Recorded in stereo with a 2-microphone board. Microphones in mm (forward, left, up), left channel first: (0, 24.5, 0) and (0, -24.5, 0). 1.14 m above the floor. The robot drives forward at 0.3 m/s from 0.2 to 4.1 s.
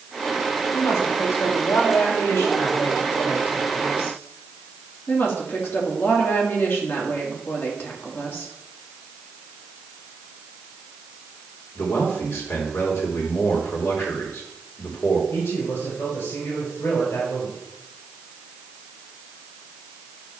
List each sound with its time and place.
0.7 s a woman speaking: 80° left, 4.5 m; by 4.2 s 70° left (ahead or behind), 5 m
5.1 s a woman speaking: 50° left (ahead or behind), 2 m
11.8 s a man speaking: 60° left (ahead or behind), 3.5 m
15.3 s a man speaking: 85° left, 3.5 m